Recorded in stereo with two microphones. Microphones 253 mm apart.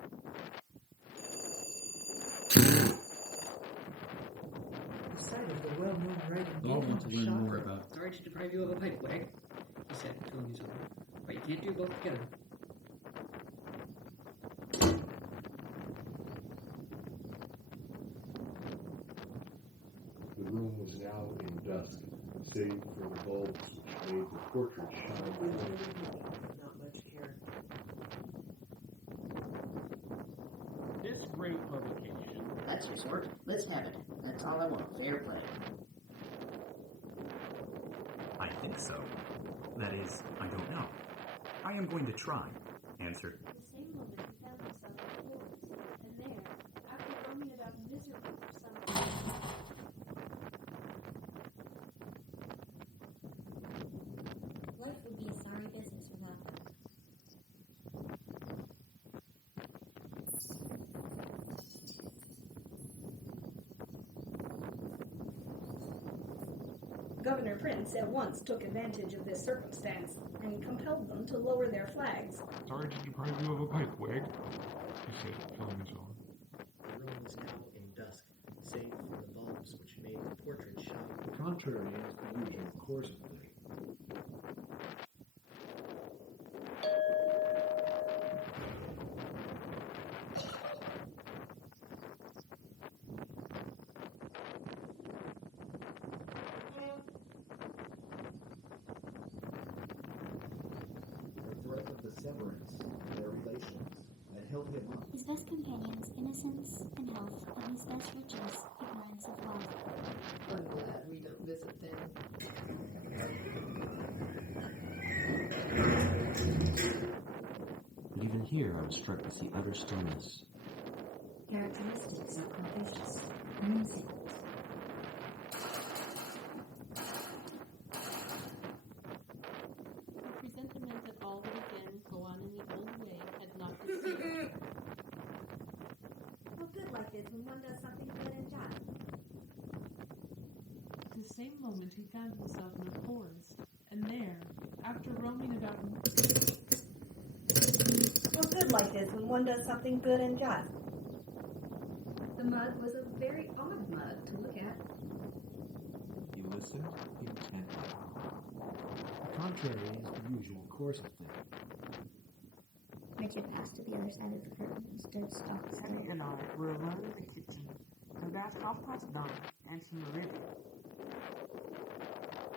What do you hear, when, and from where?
1.2 s a bell: 75° right (ahead or behind), 2.5 m
2.5 s a drill: 40° right (ahead or behind), 0.9 m
5.1 s a woman speaking: 35° right (ahead or behind), 2.5 m
6.6 s a man speaking: 50° left (ahead or behind), 2 m
7.9 s a man speaking: 50° left (ahead or behind), 2.5 m
14.7 s a door slam: 65° left (ahead or behind), 2.5 m
20.4 s a man speaking: 40° right (ahead or behind), 4 m
25.0 s a woman speaking: 35° right (ahead or behind), 4 m
31.0 s a man speaking: 5° left (ahead or behind), 1.0 m
32.7 s a man speaking: 15° right (ahead or behind), 2 m
38.4 s a man speaking: 10° right (ahead or behind), 1.3 m
43.4 s a woman speaking: 50° right (ahead or behind), 6.5 m
48.9 s an explosion: 20° left (ahead or behind), 1.1 m
54.8 s a woman speaking: 20° left (ahead or behind), 3 m
60.3 s a clink: 65° right (ahead or behind), 5 m
67.2 s a woman speaking: 50° right (ahead or behind), 4 m
72.7 s a man speaking: 5° right (ahead or behind), 1.2 m
76.8 s a man speaking: 50° left (ahead or behind), 2.5 m
81.2 s a man speaking: 20° right (ahead or behind), 1.5 m
86.8 s a clink: 25° left (ahead or behind), 1.1 m
88.5 s an explosion: 35° right (ahead or behind), 6 m
90.3 s a giggle: 80° left, 1.1 m
96.7 s a violin: 50° right (ahead or behind), 5.5 m
101.5 s a man speaking: 35° right (ahead or behind), 6 m
105.1 s a woman speaking: 20° right (ahead or behind), 1.2 m
110.5 s a woman speaking: 60° right (ahead or behind), 5 m
112.4 s a sliding door: 35° right (ahead or behind), 1.3 m
118.2 s a man speaking: 20° right (ahead or behind), 1.0 m
121.5 s a woman speaking: 55° right (ahead or behind), 3 m
125.3 s a gunshot: 35° right (ahead or behind), 5 m
130.2 s a woman speaking: 25° right (ahead or behind), 1.5 m
133.7 s laughter: 50° right (ahead or behind), 3 m
136.6 s a woman speaking: 20° right (ahead or behind), 2 m
141.1 s a woman speaking: 25° left (ahead or behind), 1.2 m
146.1 s a camera shutter: 60° right (ahead or behind), 0.7 m
148.3 s a woman speaking: 25° right (ahead or behind), 3 m
152.4 s a woman speaking: 35° right (ahead or behind), 2 m
156.3 s a man speaking: 20° right (ahead or behind), 1.4 m
159.2 s a man speaking: 20° right (ahead or behind), 1.0 m
163.2 s a woman speaking: 35° right (ahead or behind), 1.7 m
165.8 s a woman speaking: 15° left (ahead or behind), 1.0 m